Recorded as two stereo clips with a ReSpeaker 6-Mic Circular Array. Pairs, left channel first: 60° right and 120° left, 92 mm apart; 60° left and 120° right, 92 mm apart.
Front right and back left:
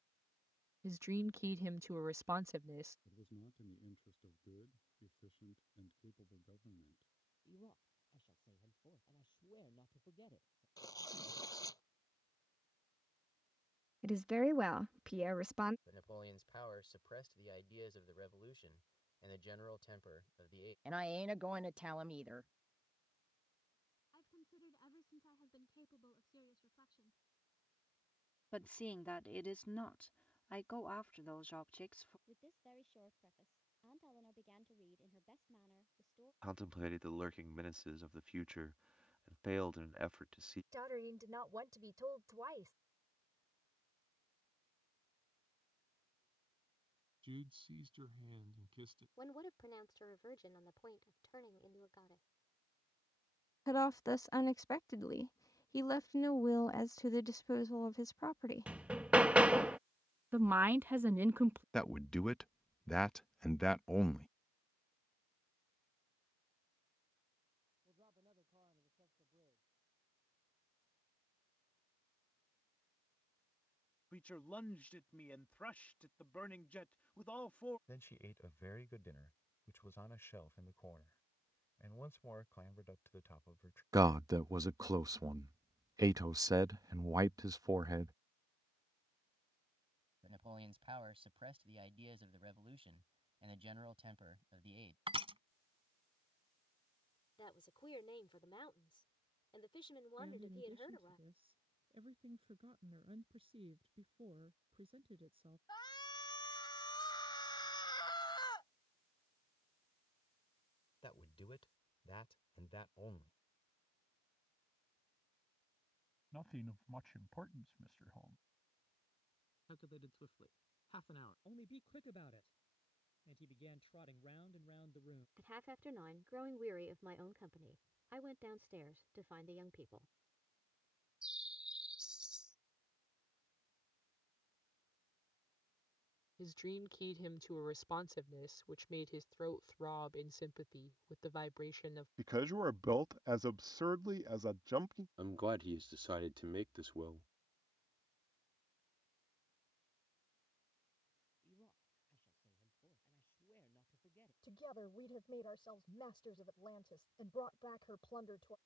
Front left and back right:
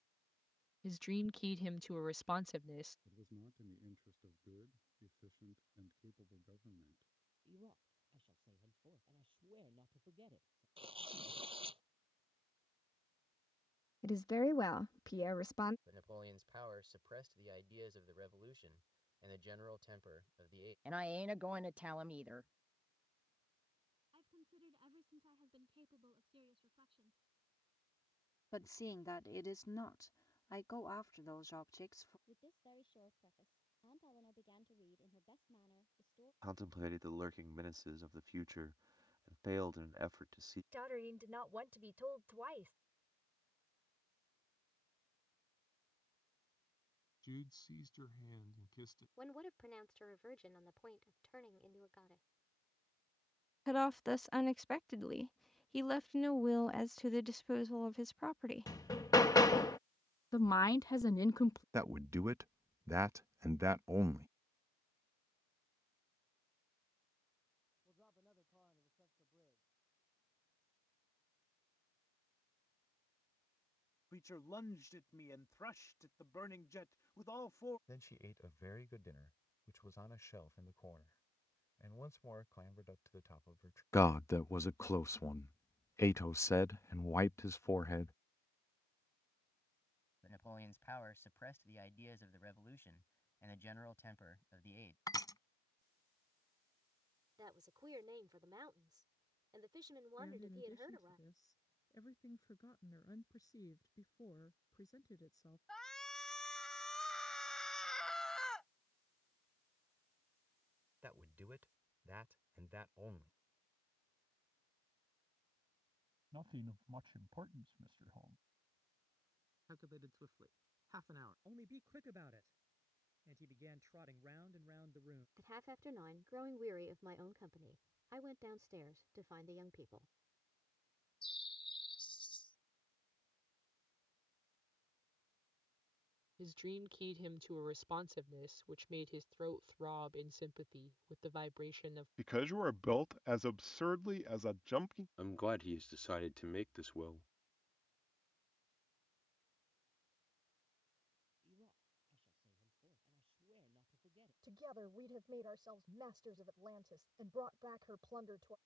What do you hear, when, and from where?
0.8 s a woman speaking: 145° left
3.0 s a man speaking: 75° right
7.5 s a man speaking: 95° right
10.8 s tearing paper: 110° right
14.0 s a woman speaking: 40° left
15.9 s a man speaking: 90° right
20.9 s a woman speaking: 175° right
24.1 s a woman speaking: 100° right
28.5 s a woman speaking: 15° left
32.3 s a woman speaking: 25° left
36.4 s a man speaking: 160° right
40.7 s a woman speaking: 170° left
47.2 s a man speaking: 100° left
49.2 s a woman speaking: 20° right
53.7 s a woman speaking: 25° right
58.7 s hammering: 50° left
60.3 s a woman speaking: 65° left
61.7 s a man speaking: 140° right
67.8 s a man speaking: 150° left
74.1 s a man speaking: 10° left
77.9 s a man speaking: 5° left
83.9 s a man speaking: 100° left
90.2 s a man speaking: 125° left
95.1 s crushing: 110° left
97.4 s a woman speaking: 80° right
100.2 s a woman speaking: 110° left
105.7 s a shout: 25° right
111.0 s a man speaking: 50° right
116.3 s a man speaking: 145° right
119.7 s a man speaking: 70° right
121.5 s a man speaking: 65° right
125.4 s a woman speaking: 170° right
131.2 s a bird: 40° left
136.4 s a woman speaking: 100° right
142.2 s a man speaking: 155° left
145.2 s a man speaking: 140° left
151.4 s a man speaking: 125° right
154.4 s a woman speaking: 85° right